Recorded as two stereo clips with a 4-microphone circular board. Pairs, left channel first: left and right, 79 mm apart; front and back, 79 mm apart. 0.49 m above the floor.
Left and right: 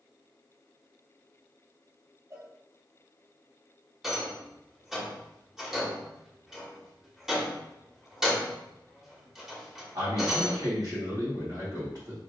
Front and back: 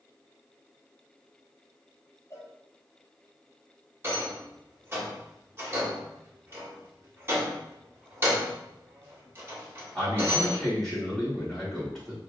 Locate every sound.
2.3 s a cowbell: 45° right, 1.6 m
4.0 s a rattle: 170° right, 1.1 m
9.9 s a man speaking: 85° right, 2 m